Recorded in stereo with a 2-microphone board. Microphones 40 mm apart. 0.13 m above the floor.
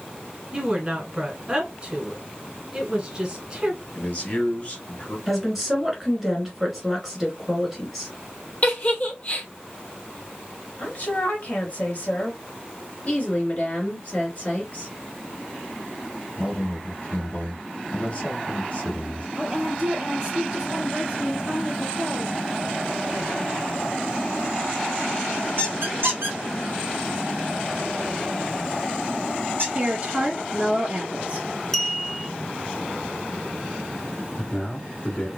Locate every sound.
0.5 s a woman speaking: 25° right (ahead or behind), 1.1 m
4.0 s a man speaking: 35° left (ahead or behind), 1.5 m
5.3 s a woman speaking: centre (ahead or behind), 1.7 m
8.6 s a giggle: 40° left (ahead or behind), 0.9 m
10.8 s a woman speaking: 40° left (ahead or behind), 1.8 m
13.1 s a woman speaking: 40° left (ahead or behind), 2 m
16.4 s a man speaking: 40° left (ahead or behind), 2 m
19.4 s a woman speaking: 15° right (ahead or behind), 1.9 m
25.6 s a squeak: 70° right (ahead or behind), 1.7 m
29.8 s a woman speaking: 30° right (ahead or behind), 1.8 m
31.7 s a clink: 15° left (ahead or behind), 0.7 m
34.4 s a man speaking: 25° left (ahead or behind), 1.7 m